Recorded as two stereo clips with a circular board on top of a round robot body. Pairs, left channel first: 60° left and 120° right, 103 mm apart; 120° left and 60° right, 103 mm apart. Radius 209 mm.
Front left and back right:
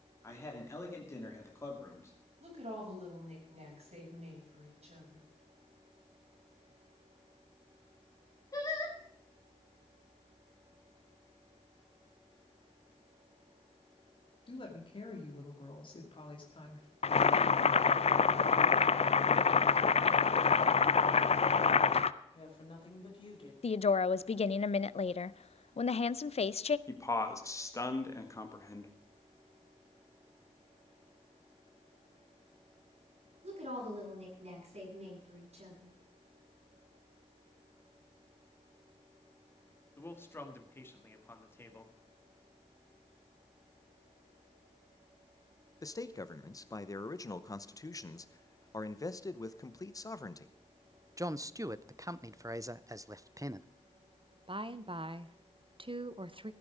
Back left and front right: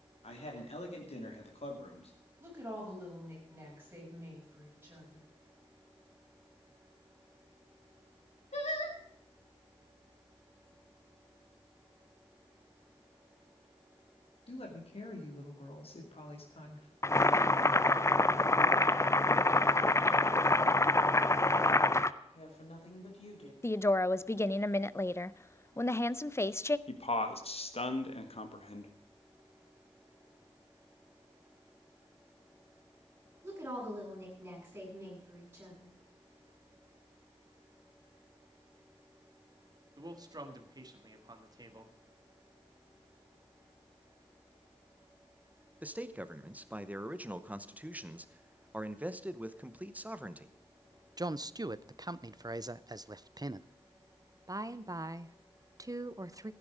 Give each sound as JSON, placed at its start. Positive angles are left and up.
{"t": 0.2, "sound": "a man speaking", "azimuth_deg": 125, "distance_m": 3.0}
{"t": 2.4, "sound": "a woman speaking", "azimuth_deg": -130, "distance_m": 7.5}
{"t": 8.5, "sound": "singing", "azimuth_deg": 115, "distance_m": 4.5}
{"t": 14.5, "sound": "a woman speaking", "azimuth_deg": 95, "distance_m": 2.5}
{"t": 17.0, "sound": "boiling", "azimuth_deg": 55, "distance_m": 0.6}
{"t": 22.2, "sound": "a woman speaking", "azimuth_deg": 95, "distance_m": 4.5}
{"t": 23.6, "sound": "a woman speaking", "azimuth_deg": 55, "distance_m": 0.6}
{"t": 26.9, "sound": "a man speaking", "azimuth_deg": 120, "distance_m": 2.0}
{"t": 33.4, "sound": "a woman speaking", "azimuth_deg": -130, "distance_m": 8.5}
{"t": 40.0, "sound": "a man speaking", "azimuth_deg": -10, "distance_m": 1.8}
{"t": 45.8, "sound": "a man speaking", "azimuth_deg": 10, "distance_m": 1.1}
{"t": 51.2, "sound": "a man speaking", "azimuth_deg": -85, "distance_m": 0.8}
{"t": 54.5, "sound": "a woman speaking", "azimuth_deg": -110, "distance_m": 0.9}